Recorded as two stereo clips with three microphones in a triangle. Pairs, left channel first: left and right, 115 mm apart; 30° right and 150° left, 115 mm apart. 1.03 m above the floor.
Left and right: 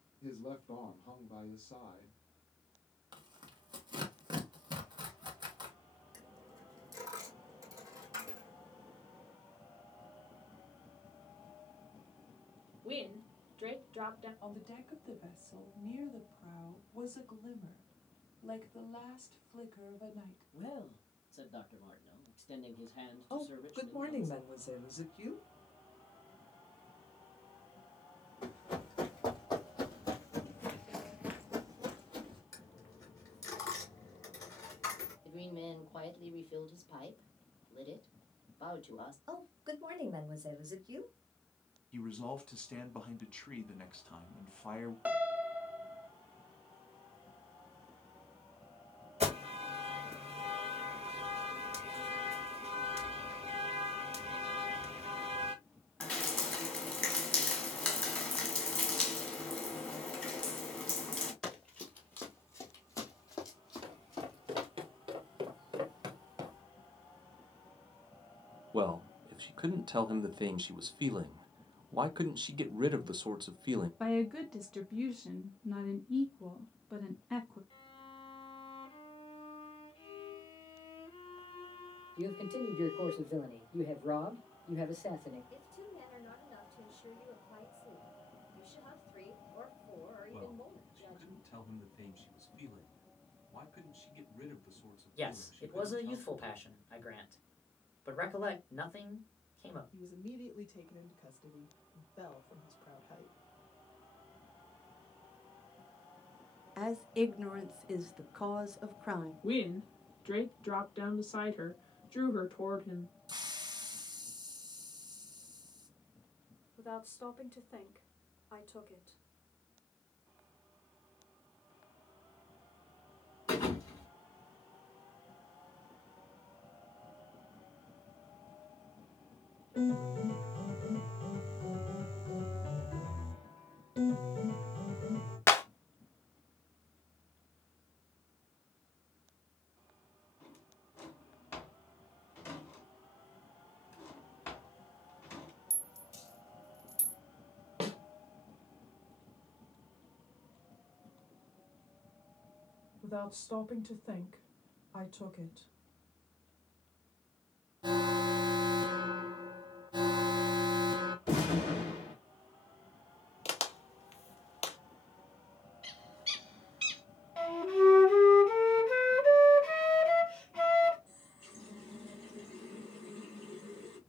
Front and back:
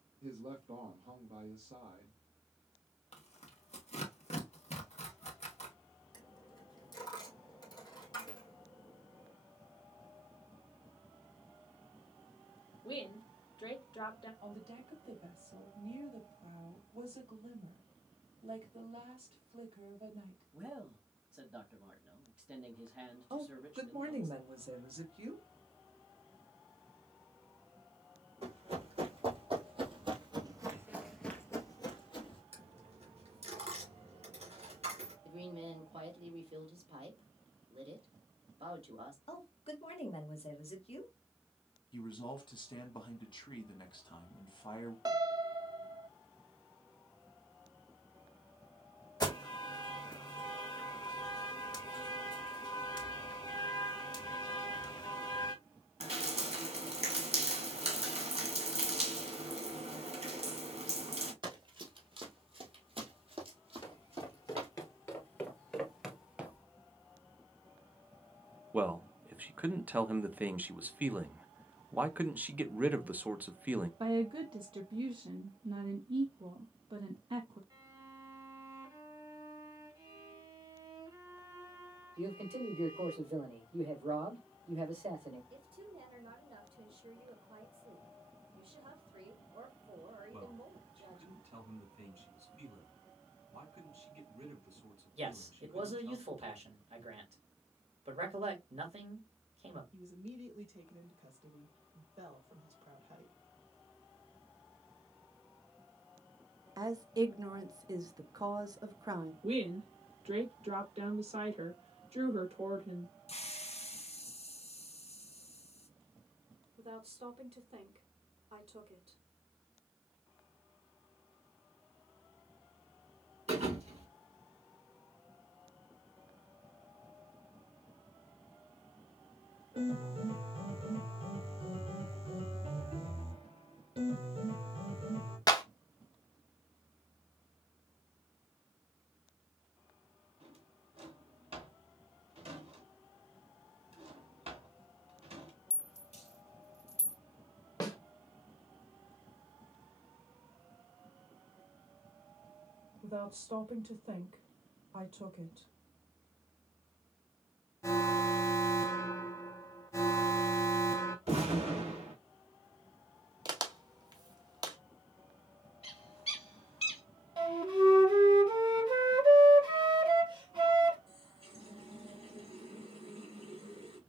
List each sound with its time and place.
0.2 s a man speaking: 125° left, 1.0 m
3.1 s tearing paper: 40° right, 1.1 m
6.1 s a dropped coin: 50° right, 1.3 m
12.8 s a woman speaking: 75° right, 1.7 m
14.4 s a woman speaking: 130° left, 3.5 m
20.5 s a man speaking: 80° left, 1.1 m
23.3 s a woman speaking: 120° left, 1.3 m
28.4 s running footsteps: 130° left, 3.5 m; by 32.4 s 55° right, 1.9 m
32.5 s a dropped coin: 150° left, 2.5 m
35.2 s a woman speaking: 125° left, 2 m
39.3 s a woman speaking: 40° right, 1.3 m
41.9 s a man speaking: 10° left, 1.2 m
45.0 s a piano: 160° right, 0.5 m
49.2 s an alarm: 80° right, 1.8 m
56.0 s dripping: 165° left, 1.8 m
61.4 s running footsteps: 175° left, 1.5 m; by 64.7 s 130° left, 2.5 m
63.8 s footsteps: 65° right, 1.8 m; by 66.7 s 140° right, 1.4 m
68.7 s a man speaking: 135° right, 0.6 m
74.0 s a woman speaking: 175° right, 0.6 m
77.7 s a violin: 105° left, 1.4 m
82.2 s a man speaking: 135° left, 3.5 m
85.5 s a woman speaking: 120° left, 3 m
90.3 s a man speaking: 150° left, 4 m
95.2 s a man speaking: 160° left, 1.8 m
99.9 s a woman speaking: 140° left, 3 m
106.8 s a woman speaking: 175° right, 0.7 m
109.4 s a woman speaking: 130° left, 3 m
113.3 s a hiss: 40° right, 0.5 m
116.8 s a woman speaking: 160° left, 1.5 m
123.5 s a thud: 145° left, 3.5 m
129.7 s a piano: 125° left, 2.5 m
135.5 s a clap: 20° left, 0.7 m
140.4 s a drawer: 155° left, 1.8 m
145.7 s a rattle: 30° right, 1.5 m
147.8 s a snare drum: 80° right, 1.3 m
153.0 s a woman speaking: 135° left, 3.5 m
157.8 s an alarm: 80° right, 0.6 m
161.3 s an explosion: 135° left, 3.5 m
163.4 s a crack: 100° left, 0.9 m
165.8 s a bird: 55° right, 1.9 m
167.4 s a flute: 170° left, 0.9 m
171.1 s a running tap: 125° left, 3 m